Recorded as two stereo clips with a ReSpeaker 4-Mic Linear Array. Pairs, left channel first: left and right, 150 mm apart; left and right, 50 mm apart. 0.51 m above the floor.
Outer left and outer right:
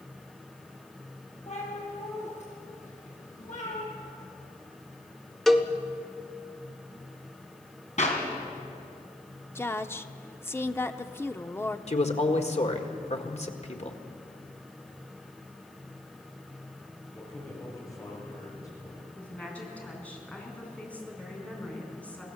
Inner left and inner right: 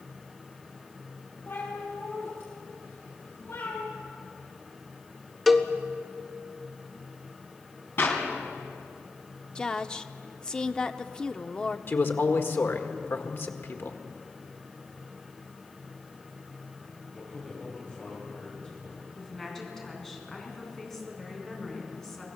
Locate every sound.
1.5 s a cat meowing: 45° left (ahead or behind), 6 m; by 3.8 s 55° left (ahead or behind), 7.5 m
5.5 s a cowbell: centre (ahead or behind), 1.3 m
8.0 s a clap: 50° left (ahead or behind), 3.5 m
9.6 s a woman speaking: 15° left (ahead or behind), 0.8 m
11.9 s a man speaking: 45° left (ahead or behind), 1.8 m
17.1 s a man speaking: 25° left (ahead or behind), 8.5 m
19.1 s a woman speaking: 10° left (ahead or behind), 4.5 m